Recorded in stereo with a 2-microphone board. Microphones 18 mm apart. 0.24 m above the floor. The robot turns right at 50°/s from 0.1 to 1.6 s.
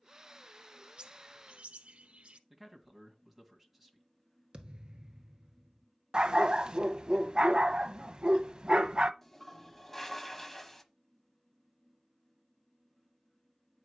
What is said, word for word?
The caterpillar was the first to speak.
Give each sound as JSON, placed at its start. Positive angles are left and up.
{"t": 1.0, "sound": "a bird", "azimuth_deg": -130, "distance_m": 0.6}
{"t": 2.5, "sound": "a man speaking", "side_deg": -5, "distance_m": 2.0}
{"t": 4.5, "sound": "a thud", "side_deg": -45, "distance_m": 1.2}
{"t": 6.1, "sound": "a dog barking", "side_deg": -40, "distance_m": 0.6}
{"t": 9.2, "sound": "a toilet flushing", "side_deg": 10, "distance_m": 1.0}